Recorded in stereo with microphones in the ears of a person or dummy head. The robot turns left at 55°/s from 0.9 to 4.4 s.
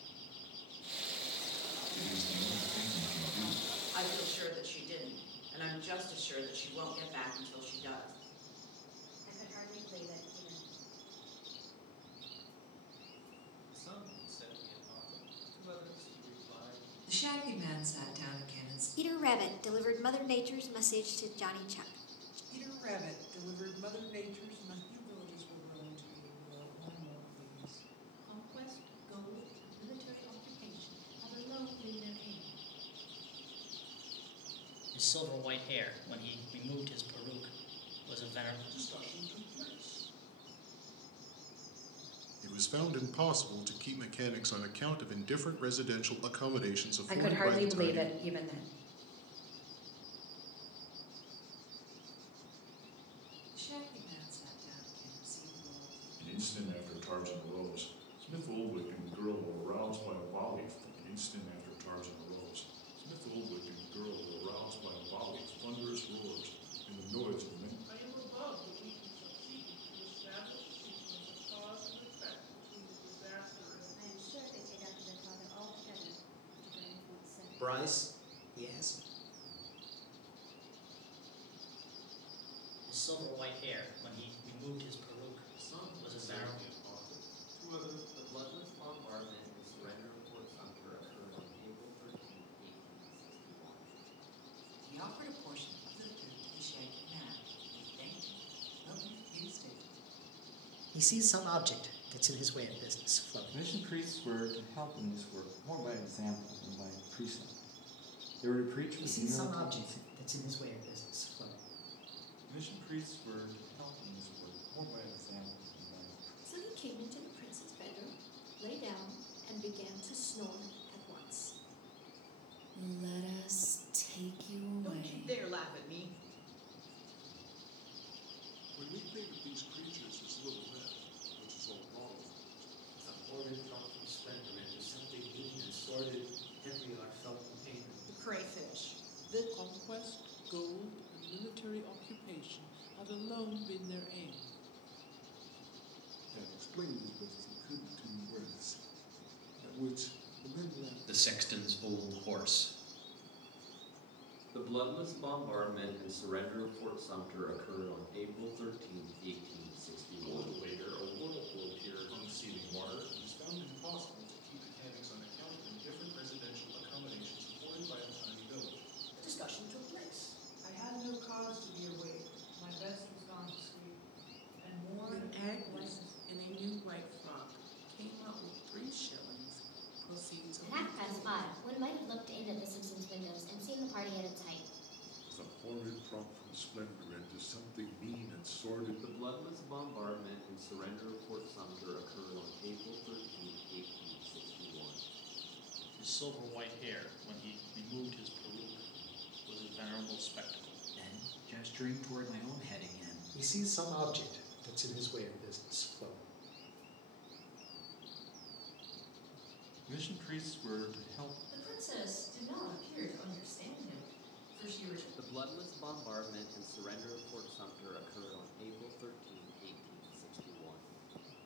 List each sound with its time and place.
1.9 s a man speaking: 85° left, 1.1 m; by 3.7 s 10° right, 1.1 m
3.9 s a woman speaking: 25° right (ahead or behind), 3 m; by 8.1 s 50° right (ahead or behind), 3 m
9.2 s a woman speaking: 70° right (ahead or behind), 2 m
13.7 s a man speaking: 45° right (ahead or behind), 1.0 m
17.1 s a woman speaking: 60° right (ahead or behind), 1.7 m
19.0 s a woman speaking: 85° left, 0.6 m
22.5 s a woman speaking: 50° right (ahead or behind), 1.3 m
24.9 s a woman speaking: 55° right (ahead or behind), 1.2 m
28.2 s a woman speaking: 50° right (ahead or behind), 1.5 m
34.9 s a man speaking: 50° left (ahead or behind), 0.7 m
38.6 s a man speaking: 45° right (ahead or behind), 2.5 m
42.4 s a man speaking: 75° right (ahead or behind), 0.6 m
47.1 s a woman speaking: 15° right (ahead or behind), 1.0 m
53.5 s a woman speaking: 75° right (ahead or behind), 2.5 m
56.2 s a man speaking: 50° right (ahead or behind), 1.6 m
61.0 s a man speaking: 65° right (ahead or behind), 1.1 m
67.8 s a woman speaking: 45° right (ahead or behind), 1.4 m
74.0 s a woman speaking: 45° right (ahead or behind), 1.0 m
77.6 s a man speaking: 10° right (ahead or behind), 0.9 m
82.9 s a man speaking: 55° right (ahead or behind), 2.5 m
85.6 s a man speaking: 75° right (ahead or behind), 2.5 m
88.2 s a man speaking: 40° right (ahead or behind), 3 m
94.8 s a woman speaking: 75° right (ahead or behind), 1.4 m
100.9 s a man speaking: 60° right (ahead or behind), 0.7 m
103.5 s a man speaking: 15° right (ahead or behind), 1.1 m
109.0 s a man speaking: 20° right (ahead or behind), 1.4 m
112.5 s a man speaking: 65° right (ahead or behind), 1.3 m
116.5 s a woman speaking: 30° left (ahead or behind), 0.8 m
122.8 s a woman speaking: 30° right (ahead or behind), 0.7 m
124.8 s a man speaking: 10° right (ahead or behind), 1.0 m
128.8 s a man speaking: 85° right, 1.3 m
132.9 s a man speaking: 55° right (ahead or behind), 3.5 m
138.1 s a woman speaking: 75° right (ahead or behind), 1.1 m
139.5 s a woman speaking: 30° left (ahead or behind), 0.5 m
146.3 s a man speaking: 70° right (ahead or behind), 1.1 m
151.1 s a man speaking: 50° right (ahead or behind), 1.0 m
154.5 s a man speaking: 25° right (ahead or behind), 2.5 m
160.2 s a man speaking: 30° right (ahead or behind), 1.9 m
163.1 s a man speaking: 80° right, 2.5 m
169.2 s a man speaking: 40° right (ahead or behind), 2.5 m
170.6 s a woman speaking: 65° right (ahead or behind), 1.9 m
175.1 s a woman speaking: 60° right (ahead or behind), 1.2 m
180.6 s a woman speaking: 55° right (ahead or behind), 1.8 m
185.2 s a man speaking: 5° right (ahead or behind), 0.7 m
189.0 s a man speaking: 15° right (ahead or behind), 1.2 m
196.0 s a man speaking: centre (ahead or behind), 1.1 m
201.0 s a man speaking: 15° right (ahead or behind), 1.2 m
203.3 s a man speaking: 30° right (ahead or behind), 1.0 m
209.9 s a man speaking: 5° left (ahead or behind), 1.0 m
211.5 s a woman speaking: 85° right, 3 m
215.2 s a man speaking: 15° left (ahead or behind), 0.5 m